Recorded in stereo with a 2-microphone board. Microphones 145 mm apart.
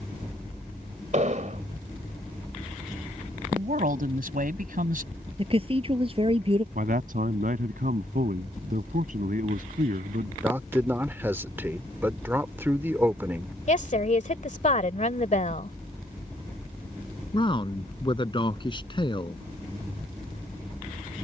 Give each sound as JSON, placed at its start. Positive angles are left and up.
{"t": 1.1, "sound": "an explosion", "side_deg": -55}
{"t": 3.5, "sound": "a man speaking", "side_deg": -70}
{"t": 5.4, "sound": "a man speaking", "side_deg": -40}
{"t": 6.8, "sound": "a man speaking", "side_deg": -70}
{"t": 10.4, "sound": "a man speaking", "side_deg": -15}
{"t": 13.7, "sound": "a woman speaking", "side_deg": 55}
{"t": 17.3, "sound": "a man speaking", "side_deg": 35}